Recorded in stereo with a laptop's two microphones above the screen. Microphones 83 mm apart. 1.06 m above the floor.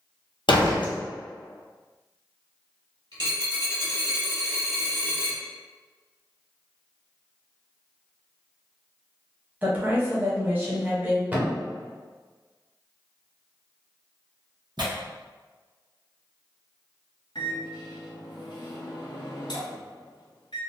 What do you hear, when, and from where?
0.5 s a door slam: 75° left (ahead or behind), 0.9 m
3.1 s a dropped coin: 75° right (ahead or behind), 1.9 m
9.6 s a woman speaking: 20° right (ahead or behind), 0.8 m
11.3 s a thud: 20° right (ahead or behind), 0.8 m
14.8 s tearing paper: 60° right (ahead or behind), 0.8 m
17.4 s a microwave: 60° left (ahead or behind), 1.7 m